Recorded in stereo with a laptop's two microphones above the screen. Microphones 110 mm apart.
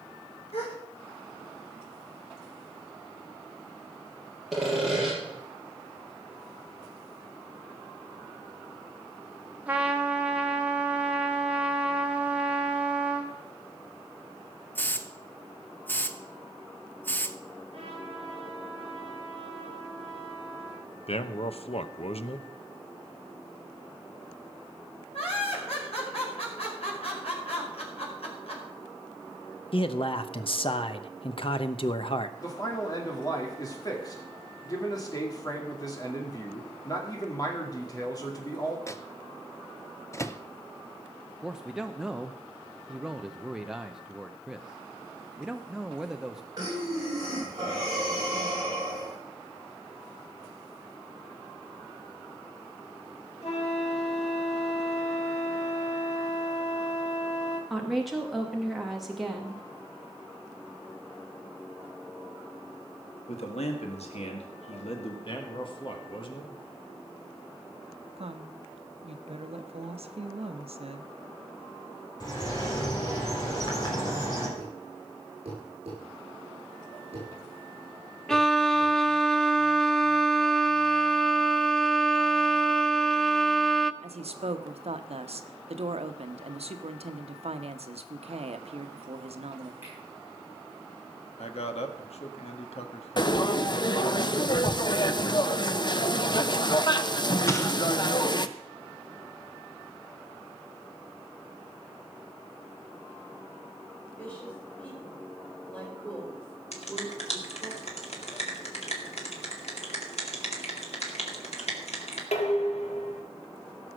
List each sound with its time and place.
0.5 s a gasp: 70° left (ahead or behind), 3.5 m
4.5 s sawing: 5° right (ahead or behind), 5 m
9.7 s a trumpet: 10° right (ahead or behind), 1.1 m
14.8 s a hiss: 20° left (ahead or behind), 0.6 m
17.7 s a trumpet: 60° right (ahead or behind), 7.5 m
21.1 s a man speaking: 65° left (ahead or behind), 0.7 m
25.1 s laughter: 65° left (ahead or behind), 5 m
29.7 s a man speaking: 55° left (ahead or behind), 0.8 m
32.4 s a man speaking: 35° left (ahead or behind), 2.5 m
38.9 s a microwave: 25° left (ahead or behind), 0.5 m
41.4 s a man speaking: 5° right (ahead or behind), 0.5 m
46.6 s breathing: 35° right (ahead or behind), 4.5 m
53.4 s a flute: 75° left (ahead or behind), 2.5 m
57.7 s a woman speaking: centre (ahead or behind), 1.1 m
63.3 s a man speaking: 75° left (ahead or behind), 1.7 m
65.2 s a man speaking: 50° left (ahead or behind), 1.9 m
68.2 s a woman speaking: 65° right (ahead or behind), 1.0 m
72.2 s a bird: 40° left (ahead or behind), 3.5 m
74.6 s a thud: 60° right (ahead or behind), 8 m
78.3 s a violin: 5° left (ahead or behind), 0.7 m
84.0 s a woman speaking: 70° right (ahead or behind), 1.0 m
89.8 s cutlery clinking: 20° right (ahead or behind), 8 m
91.4 s a man speaking: 70° left (ahead or behind), 1.2 m
93.2 s frying: 40° left (ahead or behind), 0.6 m
97.5 s an explosion: 25° left (ahead or behind), 0.8 m
104.2 s a woman speaking: 10° left (ahead or behind), 5 m
106.7 s a finger snap: 80° left, 2 m
112.3 s dishes clattering: 75° left (ahead or behind), 1.4 m